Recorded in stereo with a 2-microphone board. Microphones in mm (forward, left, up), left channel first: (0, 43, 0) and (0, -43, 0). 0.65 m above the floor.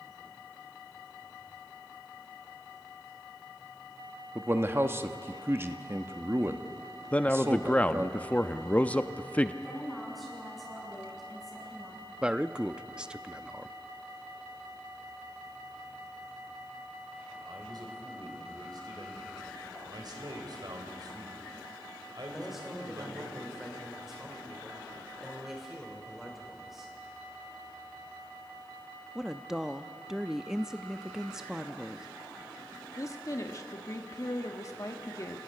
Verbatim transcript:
But when the house of Kikuji came to ruin, then out of the ground before him rose up the figure. Very good, Mister Glenarm. I was a fool who wasted anything. My slaves found this root. I was found the land of my friends and asphalt people, and only a few of the larger ones. What a dull, dirty, insignificant spot it is. This finished, the brief period of respite began.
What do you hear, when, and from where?
4.3 s a man speaking: 30° right (ahead or behind), 0.9 m
7.1 s a man speaking: 15° left (ahead or behind), 0.6 m
9.6 s a woman speaking: centre (ahead or behind), 6 m
12.2 s a man speaking: 10° right (ahead or behind), 0.5 m
17.4 s a man speaking: 50° right (ahead or behind), 3.5 m
22.3 s a man speaking: 5° right (ahead or behind), 2.5 m
29.1 s a woman speaking: 5° right (ahead or behind), 0.5 m
33.0 s a woman speaking: 40° left (ahead or behind), 1.2 m